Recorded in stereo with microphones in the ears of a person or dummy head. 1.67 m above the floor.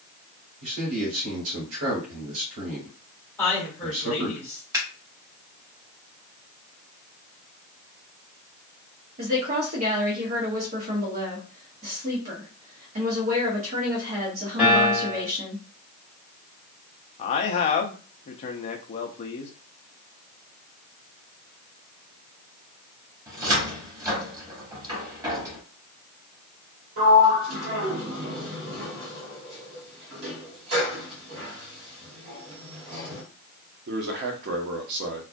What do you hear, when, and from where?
0.6 s a man speaking: 75° right (ahead or behind), 1.3 m
3.4 s a woman speaking: 10° left (ahead or behind), 1.2 m
4.7 s scissors: 15° right (ahead or behind), 0.9 m
9.2 s a woman speaking: 40° right (ahead or behind), 0.9 m
14.6 s a piano: 5° right (ahead or behind), 1.2 m
17.2 s a man speaking: 40° left (ahead or behind), 0.5 m
23.3 s a cupboard door: 20° right (ahead or behind), 0.7 m
27.0 s a sliding door: 70° right (ahead or behind), 1.4 m
33.9 s a man speaking: 55° right (ahead or behind), 0.8 m